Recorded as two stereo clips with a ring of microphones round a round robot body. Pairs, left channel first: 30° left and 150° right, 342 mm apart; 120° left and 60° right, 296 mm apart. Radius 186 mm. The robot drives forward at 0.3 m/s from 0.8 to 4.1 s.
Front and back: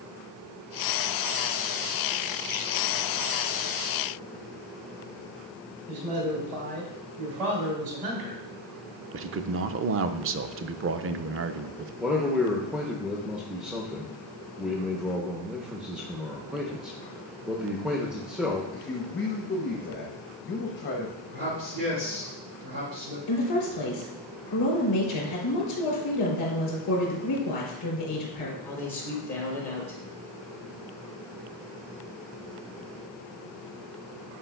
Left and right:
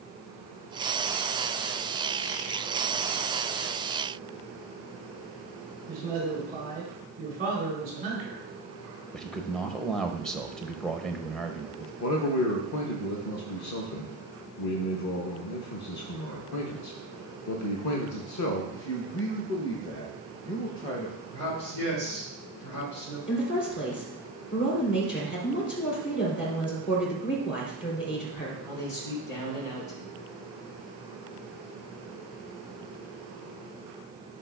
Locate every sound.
5.9 s a man speaking: 125° right, 3 m
9.1 s a man speaking: 155° right, 0.5 m
12.0 s a man speaking: 125° left, 0.8 m
18.7 s a man speaking: 85° left, 1.0 m
21.3 s a man speaking: 155° left, 3 m
23.3 s a woman speaking: 70° left, 3 m
28.6 s a man speaking: 115° left, 3 m